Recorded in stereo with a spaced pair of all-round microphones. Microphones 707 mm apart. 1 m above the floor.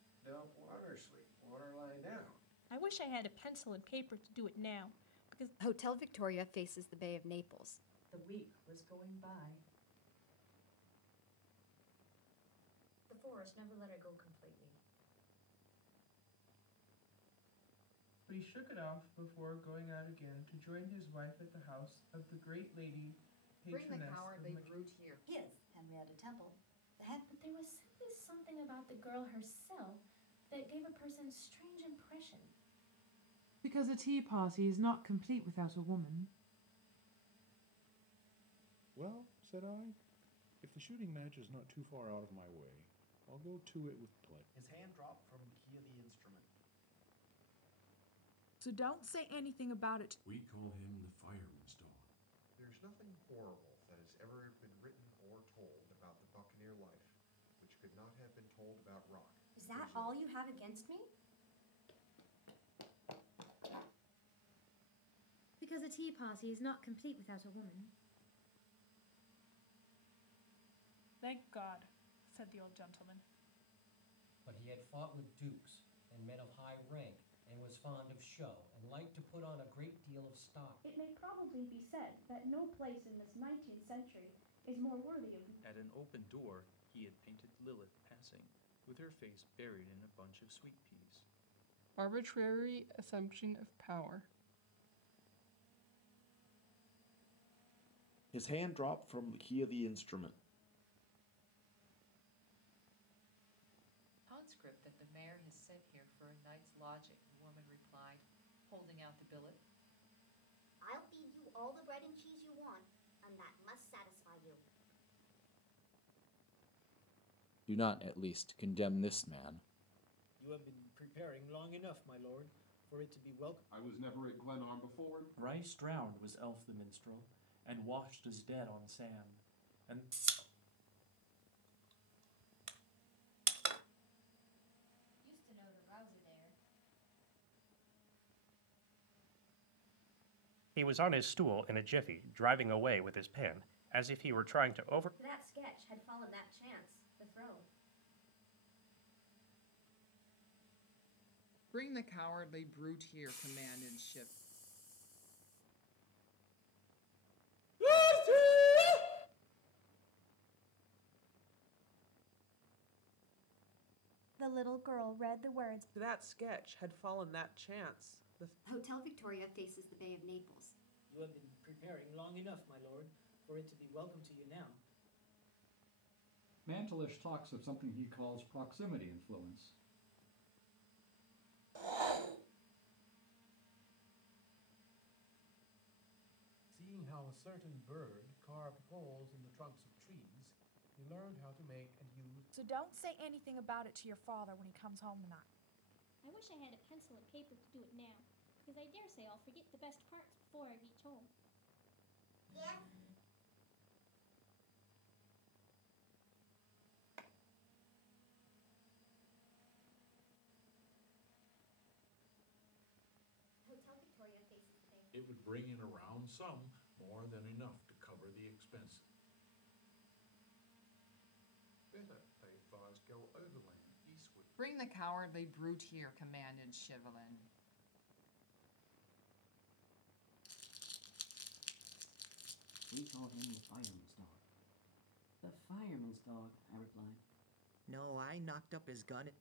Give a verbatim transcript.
Don't water sweep, water lie down. I wish I had a pencil and paper to do it now, because Hotel Victoria faces the Bay of Naples. The week was going by. The forest never let her go completely. But he shook it off before going out again to join his wife at the house of the great lady patroness. Bring the cowardly brute here. His, Henrietta Temple. That. But there was simply something about the girl herself that gave a person a strange impression. Because a tea party is not complete without a woman. Well, said I, if the shooting match is not too far out of my way, I'll go to it with pleasure. His hand dropped from the key of the instrument. So don't say anything about it. We call him the fireman's dog. There's nothing horrible that has ever been written or told about the Buccaneer life, which could not have been told about Rock. Is that There's all a... you have against me? Because a tea party is not complete without a woman. Thank God, said the old gentleman. But he had fought with dukes and men of high rank, and was fond of show, and liked to put on a great deal of stock. It may probably be said that no place in this nineteenth century is more worthy of... At an open door, he had painted Lilith passing, with her face buried in a bunch of sweet peas. Arbitrary assumption of power. His hand dropped from the key of the instrument. Conscript that the mayor has sent here for a night's lodging, the woman replied, holding out the billet. I'll feed you all the bread and cheese you want, and that must satisfy you. Do not, at least, condemn this man. You have been preparing long enough, my lord, for it to be welcome. I was never at Glenarm before. Thrice drowned was Elf the minstrel, and washed as dead on sand, and... He was on his stool in a jiffy, driving away with his pen, as if he were trying to over... That sketch had fallen that chance, the throw. Bring the cowardly brute here, command-in-ship. The little girl read the words. That sketch had fallen that chance. The Hotel Victoria faces the Bay of Naples. You have been preparing long enough, my lord, for it to be welcome to you now. Mantelish talks of something he calls proximity influence. Seeing how a certain bird carved holes in the trunks of trees, he learned how to make and use... So don't say anything about it to your father when he comes home tonight. I wish I had a pencil and paper to do it now, because I dare say I'll forget the best parts before I reach home. Yes. Hotel Victoria faces the bay. It would bring in around some, more than enough to cover the expenses. Better, they advised, go overland eastward. Bring the cowardly brute here, commanded Chivelin. We call him the fireman's dog. The fireman's dog, I replied. No, I knocked up his gun.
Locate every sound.
0.2 s a man speaking: 55° right (ahead or behind), 7 m
2.7 s a woman speaking: 50° left (ahead or behind), 0.8 m
5.6 s a woman speaking: 70° left (ahead or behind), 0.8 m
8.1 s a woman speaking: 75° right (ahead or behind), 6 m
13.1 s a woman speaking: 70° right (ahead or behind), 4 m
18.3 s a woman speaking: 50° left (ahead or behind), 4.5 m
23.7 s a woman speaking: 60° left (ahead or behind), 1.8 m
25.3 s a woman speaking: 40° right (ahead or behind), 3 m
27.3 s a woman speaking: 50° right (ahead or behind), 5.5 m
33.6 s a woman speaking: 30° right (ahead or behind), 0.6 m
39.0 s a man speaking: 10° right (ahead or behind), 1.0 m
44.5 s a man speaking: 60° left (ahead or behind), 4.5 m
48.6 s a woman speaking: 25° left (ahead or behind), 0.6 m
50.2 s a man speaking: 20° left (ahead or behind), 3 m
52.6 s a man speaking: 65° left (ahead or behind), 3 m
59.6 s a woman speaking: 45° right (ahead or behind), 2.5 m
61.9 s running footsteps: 20° left (ahead or behind), 1.0 m; by 63.9 s 35° left (ahead or behind), 2.5 m
65.6 s a woman speaking: 15° left (ahead or behind), 1.2 m
71.2 s a woman speaking: 40° left (ahead or behind), 1.3 m
74.5 s a man speaking: 50° left (ahead or behind), 4.5 m
80.8 s a woman speaking: 45° right (ahead or behind), 2.5 m
85.6 s a man speaking: 70° left (ahead or behind), 1.2 m
92.0 s a woman speaking: 45° right (ahead or behind), 0.7 m
98.3 s a man speaking: 10° left (ahead or behind), 1.1 m
104.3 s a woman speaking: 55° right (ahead or behind), 2.5 m
110.8 s a woman speaking: 70° right (ahead or behind), 3 m
117.7 s a man speaking: 10° left (ahead or behind), 0.5 m
120.4 s a man speaking: 65° left (ahead or behind), 1.5 m
123.7 s a man speaking: 30° left (ahead or behind), 2 m
125.4 s a man speaking: 45° right (ahead or behind), 1.6 m
130.1 s a pop: 50° right (ahead or behind), 1.2 m
135.2 s a woman speaking: 40° right (ahead or behind), 6.5 m
140.8 s a man speaking: 50° right (ahead or behind), 0.6 m
145.2 s a woman speaking: 45° right (ahead or behind), 3 m
151.7 s a woman speaking: 15° left (ahead or behind), 0.9 m
153.3 s a hiss: 65° left (ahead or behind), 2.5 m
157.8 s a scream: 70° left (ahead or behind), 1.2 m
164.4 s a woman speaking: 40° right (ahead or behind), 0.6 m
165.9 s a woman speaking: 70° right (ahead or behind), 1.0 m
168.7 s a woman speaking: 25° left (ahead or behind), 2 m
171.1 s a man speaking: 75° left (ahead or behind), 3.5 m
176.7 s a man speaking: 25° right (ahead or behind), 1.7 m
181.8 s a whoosh: 45° right (ahead or behind), 0.9 m
186.7 s a man speaking: centre (ahead or behind), 4.5 m
192.5 s a woman speaking: 50° right (ahead or behind), 0.6 m
196.2 s a woman speaking: 10° left (ahead or behind), 2.5 m
202.5 s a child speaking: 20° right (ahead or behind), 5 m
207.2 s a clap: 45° right (ahead or behind), 2.0 m
213.6 s a woman speaking: 75° right (ahead or behind), 4 m
215.1 s a man speaking: 85° left, 2.5 m
221.9 s a man speaking: 70° right (ahead or behind), 2.5 m
224.6 s a woman speaking: 40° left (ahead or behind), 1.0 m
230.4 s crumpling: 20° left (ahead or behind), 1.0 m
232.9 s a man speaking: 35° left (ahead or behind), 1.3 m
237.9 s a man speaking: 20° right (ahead or behind), 0.5 m